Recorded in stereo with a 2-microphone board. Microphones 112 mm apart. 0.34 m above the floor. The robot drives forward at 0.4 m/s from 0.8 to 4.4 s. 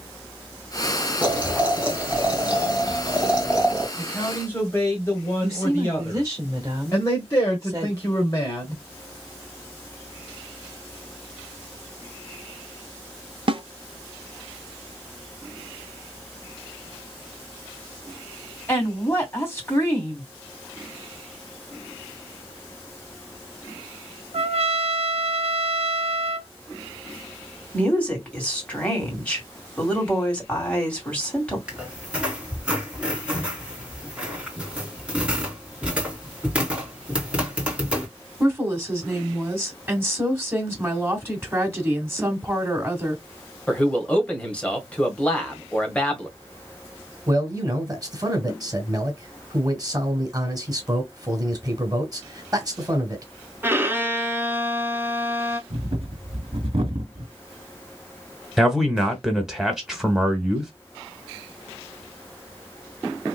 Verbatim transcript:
The counties obeyed the one you or the other. Position, madame. And they dared to Said, think you were mad. And what a scream! Music is strange. The little boy's eyes were scintillating. Rufus his name was, and so sings my lofty tragedy in some part or other. Or who will open himself to a blab or a babbler. Well, you know, that's the fun of it, said Melek, who went solemnly on as he spoke, folding his paper boats. That's the fun of it. Have we not been attached from our youth?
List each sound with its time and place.
1.2 s boiling: 15° right (ahead or behind), 1.4 m; by 3.9 s 10° right (ahead or behind), 2 m
4.0 s a man speaking: 20° left (ahead or behind), 1.3 m
5.4 s a woman speaking: 30° right (ahead or behind), 1.2 m
6.9 s a man speaking: 25° left (ahead or behind), 1.3 m
13.5 s a snare drum: 50° right (ahead or behind), 0.6 m
18.7 s a woman speaking: 20° left (ahead or behind), 2.5 m
24.3 s a trumpet: 65° right (ahead or behind), 0.5 m
27.7 s a woman speaking: 10° left (ahead or behind), 2 m
31.7 s a squeak: 10° right (ahead or behind), 1.7 m
38.4 s a woman speaking: 20° right (ahead or behind), 1.3 m
43.7 s a man speaking: 10° left (ahead or behind), 1.5 m
47.3 s a man speaking: 35° right (ahead or behind), 1.6 m
53.6 s a violin: 20° right (ahead or behind), 0.7 m
55.7 s breathing: 60° right (ahead or behind), 1.7 m
58.6 s a man speaking: 5° right (ahead or behind), 0.8 m